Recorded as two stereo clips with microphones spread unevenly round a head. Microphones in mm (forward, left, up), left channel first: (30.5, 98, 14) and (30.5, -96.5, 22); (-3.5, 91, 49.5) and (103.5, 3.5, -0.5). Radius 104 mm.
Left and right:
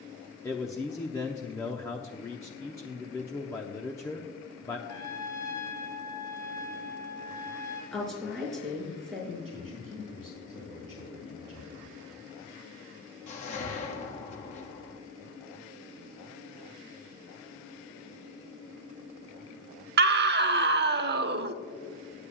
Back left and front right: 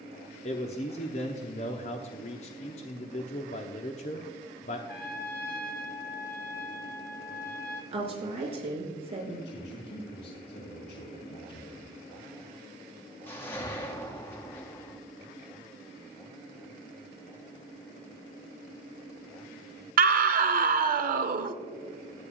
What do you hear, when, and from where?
0.4 s a man speaking: 165° left, 0.7 m
4.9 s a trumpet: 165° left, 1.6 m
7.9 s a woman speaking: straight ahead, 5.5 m
9.4 s a man speaking: 160° left, 4 m
13.3 s a whoosh: 125° left, 1.2 m
20.0 s a scream: 55° right, 0.8 m